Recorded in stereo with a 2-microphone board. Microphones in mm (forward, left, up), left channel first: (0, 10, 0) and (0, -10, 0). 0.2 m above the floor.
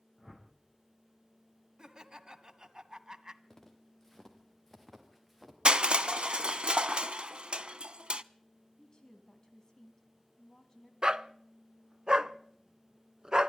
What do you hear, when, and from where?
0.2 s a whoosh: 10° left (ahead or behind), 5 m
1.8 s laughter: 30° right (ahead or behind), 1.4 m
3.5 s footsteps: 20° left (ahead or behind), 3.5 m; by 5.5 s 5° left (ahead or behind), 5 m
5.7 s crushing: 45° right (ahead or behind), 0.5 m
8.8 s a woman speaking: 30° left (ahead or behind), 1.8 m
11.0 s a dog barking: 35° right (ahead or behind), 0.5 m